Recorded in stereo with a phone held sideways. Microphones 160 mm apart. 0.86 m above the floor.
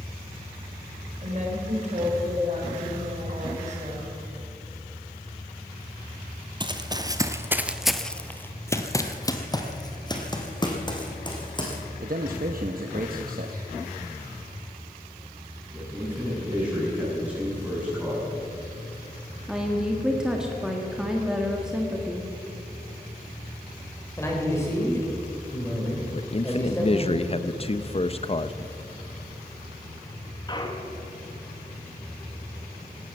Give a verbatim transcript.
And then be careful without moving the whole stone. The demonstration is a great success. The infinite pleasure you have received first caught. I am deeply touched by your kind letter of sympathy. Can I receive? With infinite misery have the two first caused me.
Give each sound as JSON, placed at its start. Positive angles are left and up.
{"t": 1.2, "sound": "a woman speaking", "side_deg": -45, "distance_m": 4.0}
{"t": 6.6, "sound": "running footsteps", "side_deg": -30, "distance_m": 1.2}
{"t": 12.0, "sound": "a man speaking", "side_deg": -60, "distance_m": 0.9}
{"t": 15.7, "sound": "a man speaking", "side_deg": -10, "distance_m": 7.0}
{"t": 19.5, "sound": "a woman speaking", "side_deg": -5, "distance_m": 1.6}
{"t": 24.2, "sound": "a man speaking", "side_deg": 15, "distance_m": 4.0}
{"t": 26.1, "sound": "a man speaking", "side_deg": 40, "distance_m": 0.6}
{"t": 30.5, "sound": "a clunk", "side_deg": 25, "distance_m": 1.5}